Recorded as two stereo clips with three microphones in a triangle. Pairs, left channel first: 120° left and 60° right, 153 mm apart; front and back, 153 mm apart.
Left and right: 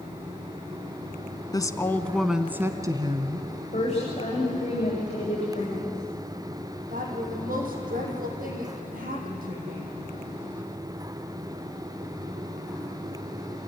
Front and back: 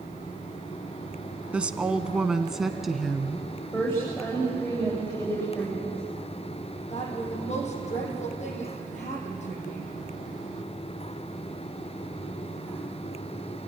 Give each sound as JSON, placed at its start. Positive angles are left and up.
{"t": 1.5, "sound": "a woman speaking", "azimuth_deg": 105, "distance_m": 1.1}
{"t": 3.7, "sound": "a woman speaking", "azimuth_deg": 80, "distance_m": 8.5}
{"t": 6.9, "sound": "a woman speaking", "azimuth_deg": -40, "distance_m": 6.0}